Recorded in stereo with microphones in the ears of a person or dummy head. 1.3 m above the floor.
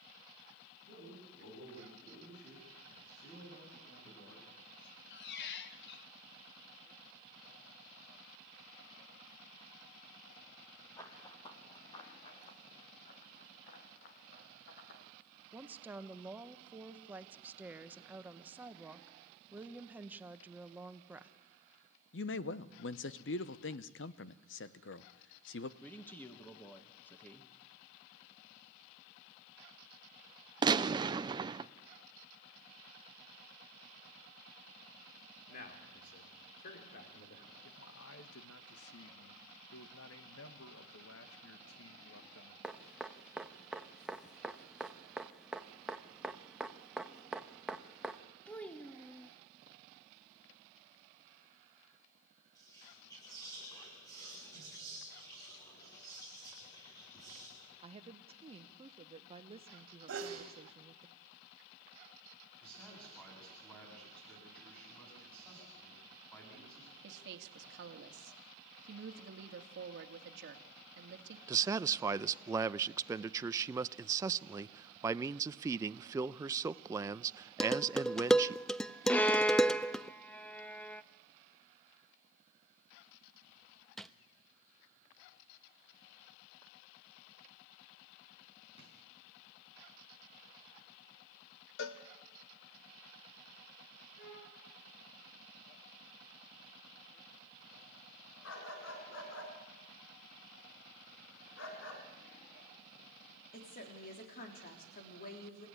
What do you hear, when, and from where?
0.9 s a man speaking: 50° left (ahead or behind), 9 m; by 4.4 s 40° left (ahead or behind), 10.5 m
4.8 s a squeak: 65° left (ahead or behind), 1.2 m
11.0 s running footsteps: 25° left (ahead or behind), 2.5 m; by 15.0 s 55° left (ahead or behind), 5 m
15.5 s a woman speaking: 10° right (ahead or behind), 1.2 m
22.1 s a man speaking: 60° left (ahead or behind), 0.9 m
25.8 s a man speaking: 10° left (ahead or behind), 1.6 m
30.6 s a gunshot: 20° right (ahead or behind), 0.6 m
35.5 s a man speaking: 55° left (ahead or behind), 3.5 m
37.6 s a man speaking: 75° left (ahead or behind), 1.9 m
42.6 s dripping: centre (ahead or behind), 0.9 m
48.5 s a child speaking: 5° left (ahead or behind), 1.2 m
52.5 s whispering: 20° left (ahead or behind), 9.5 m
57.8 s a woman speaking: 25° right (ahead or behind), 1.0 m
60.1 s a sneeze: 70° right (ahead or behind), 3 m
62.6 s a man speaking: 10° left (ahead or behind), 9.5 m
67.0 s a woman speaking: 70° right (ahead or behind), 1.6 m
71.5 s a man speaking: 20° right (ahead or behind), 0.5 m
77.6 s dishes clattering: 5° left (ahead or behind), 0.5 m
79.1 s a violin: 10° left (ahead or behind), 0.6 m
84.0 s a drawer: 5° left (ahead or behind), 0.8 m
88.8 s a drawer: 35° left (ahead or behind), 5 m
91.8 s a cowbell: 75° left (ahead or behind), 1.3 m
94.2 s a flute: 60° left (ahead or behind), 9.5 m
98.4 s a dog barking: 75° left (ahead or behind), 5 m
103.5 s a woman speaking: 50° left (ahead or behind), 3.5 m